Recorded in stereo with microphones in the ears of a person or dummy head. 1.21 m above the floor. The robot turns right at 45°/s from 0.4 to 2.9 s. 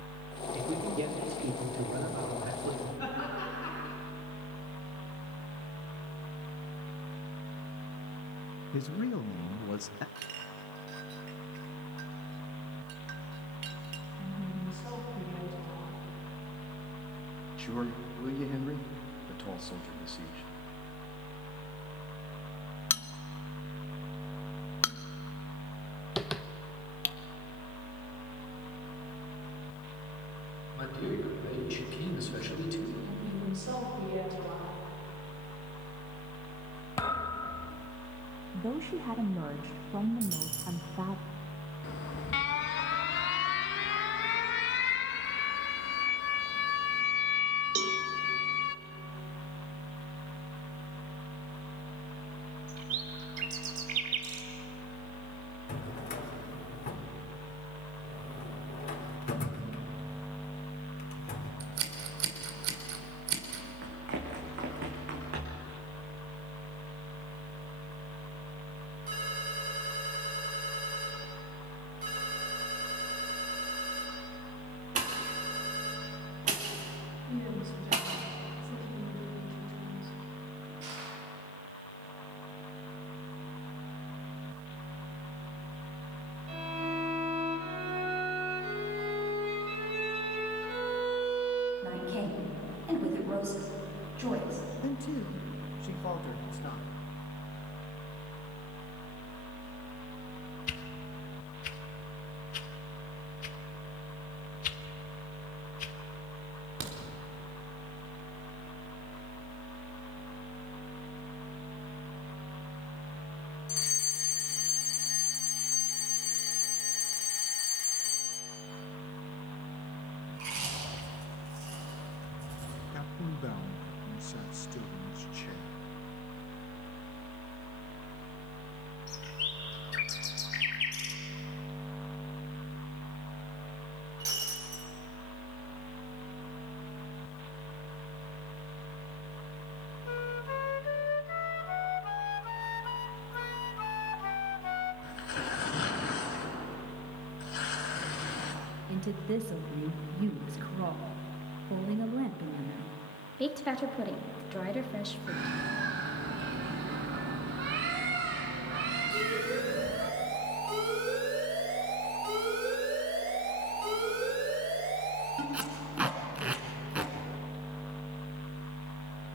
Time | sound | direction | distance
0.5 | a man speaking | 175° right | 3.5 m
3.0 | laughter | 15° left (ahead or behind) | 9.5 m
8.7 | a man speaking | 75° left (ahead or behind) | 0.7 m
10.2 | a clink | 55° right (ahead or behind) | 1.8 m
14.2 | a woman speaking | 5° left (ahead or behind) | 8 m
17.6 | a man speaking | 5° left (ahead or behind) | 1.6 m
22.9 | a bell | 10° left (ahead or behind) | 0.6 m
26.2 | tapping | centre (ahead or behind) | 0.5 m
30.7 | a man speaking | 40° left (ahead or behind) | 5.5 m
33.0 | a woman speaking | 80° right | 5 m
37.0 | a thud | 15° left (ahead or behind) | 0.6 m
38.5 | a woman speaking | 10° right (ahead or behind) | 0.7 m
40.2 | a dropped coin | 75° right (ahead or behind) | 4 m
41.8 | an alarm | 60° left (ahead or behind) | 0.7 m
47.8 | a cowbell | 40° right (ahead or behind) | 2 m
52.7 | a bird | 45° right (ahead or behind) | 2.5 m
55.7 | a drawer | 35° left (ahead or behind) | 2.5 m
61.6 | scissors | 75° right (ahead or behind) | 3 m
63.8 | running footsteps | 60° right (ahead or behind) | 4.5 m
69.1 | a ringtone | 40° right (ahead or behind) | 7.5 m
75.0 | a pop | 35° right (ahead or behind) | 3 m
77.3 | a woman speaking | 45° right (ahead or behind) | 8 m
80.8 | crushing | 60° right (ahead or behind) | 9 m
86.5 | a violin | 35° right (ahead or behind) | 5 m
91.8 | a woman speaking | 15° right (ahead or behind) | 9.5 m
94.8 | a man speaking | 40° left (ahead or behind) | 2 m
100.7 | a whoosh | 40° left (ahead or behind) | 1.2 m
106.8 | a crack | 60° right (ahead or behind) | 4 m
113.7 | a fire alarm | 60° left (ahead or behind) | 3 m
120.3 | chewing | 60° right (ahead or behind) | 10 m
122.9 | a man speaking | 45° left (ahead or behind) | 1.1 m
129.1 | a bird | 45° left (ahead or behind) | 3 m
134.2 | breaking glass | 20° right (ahead or behind) | 5 m
140.1 | a flute | 65° left (ahead or behind) | 0.7 m
145.0 | tearing paper | 55° left (ahead or behind) | 4.5 m
148.9 | a woman speaking | 50° right (ahead or behind) | 1.4 m
153.4 | a woman speaking | centre (ahead or behind) | 1.9 m
155.3 | a bird | 60° right (ahead or behind) | 2 m
159.1 | an alarm | 60° right (ahead or behind) | 5.5 m
165.5 | tape being pulled | 10° right (ahead or behind) | 2 m